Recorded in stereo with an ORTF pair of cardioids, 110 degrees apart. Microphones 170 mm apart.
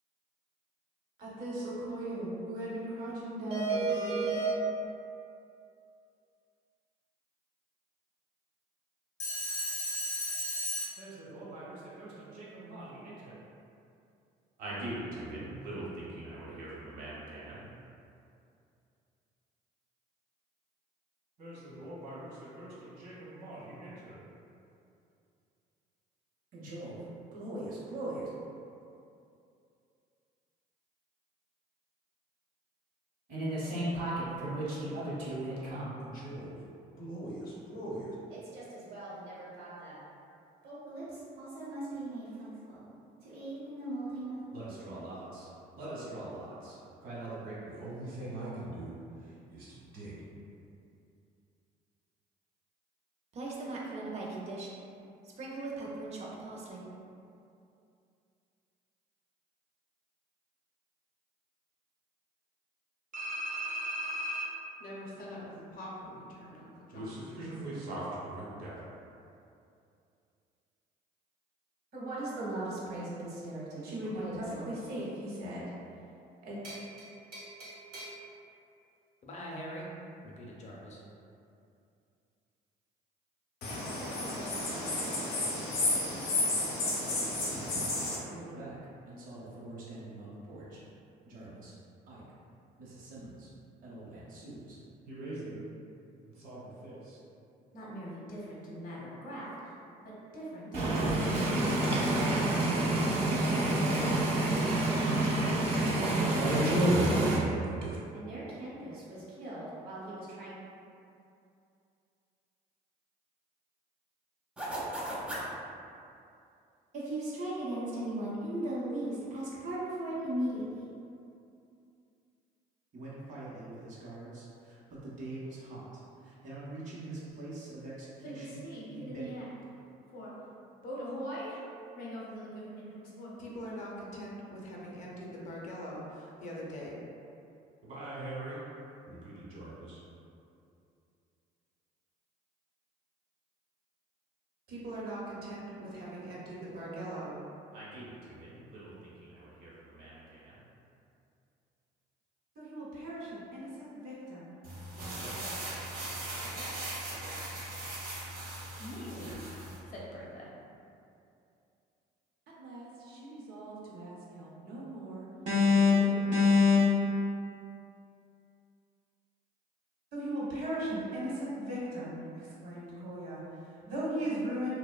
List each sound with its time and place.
1.2 s a woman speaking: 60° right, 1.0 m
3.5 s a doorbell: 70° right, 1.0 m
9.2 s a bell: 50° left, 0.6 m
11.0 s a man speaking: 60° right, 1.1 m
14.6 s a man speaking: 60° right, 0.8 m
21.4 s a man speaking: 65° right, 1.1 m
26.5 s a man speaking: 55° right, 0.8 m
33.3 s a man speaking: 60° right, 0.9 m
36.0 s a man speaking: 55° left, 0.7 m
38.3 s a woman speaking: 70° right, 1.0 m
40.9 s a woman speaking: 65° right, 0.8 m
44.5 s a man speaking: 60° right, 0.9 m
47.7 s a man speaking: 65° right, 1.0 m
53.3 s a woman speaking: 40° right, 0.5 m
63.1 s typing on a keyboard: 50° right, 0.5 m
64.8 s a woman speaking: 60° left, 0.6 m
66.9 s a man speaking: 60° right, 0.9 m
71.9 s a woman speaking: 70° right, 1.1 m
73.8 s a woman speaking: 65° right, 0.9 m
76.6 s a bell: 70° right, 1.1 m
79.2 s a man speaking: 40° left, 0.5 m
83.6 s a bird: 65° left, 0.6 m
88.3 s a man speaking: 60° right, 0.8 m
95.1 s a man speaking: 65° right, 1.1 m
97.7 s a woman speaking: 55° left, 0.7 m
100.7 s boiling: 35° right, 0.6 m
106.4 s a man speaking: 65° right, 0.8 m
108.1 s a woman speaking: 60° right, 0.9 m
114.6 s a zipper: 10° right, 0.5 m
116.9 s a woman speaking: 50° right, 0.9 m
122.9 s a man speaking: 50° right, 0.8 m
128.2 s a woman speaking: 60° left, 0.7 m
133.4 s a woman speaking: 45° left, 0.5 m
137.8 s a man speaking: 60° right, 1.0 m
144.7 s a woman speaking: 70° right, 0.8 m
147.7 s a man speaking: 60° right, 1.0 m
152.6 s a woman speaking: 60° right, 1.0 m
154.6 s crumpling: 60° right, 0.9 m
158.8 s a woman speaking: 50° left, 0.7 m
162.5 s a woman speaking: 65° right, 0.6 m
165.5 s an alarm: 55° right, 0.8 m
170.1 s a woman speaking: 65° right, 1.0 m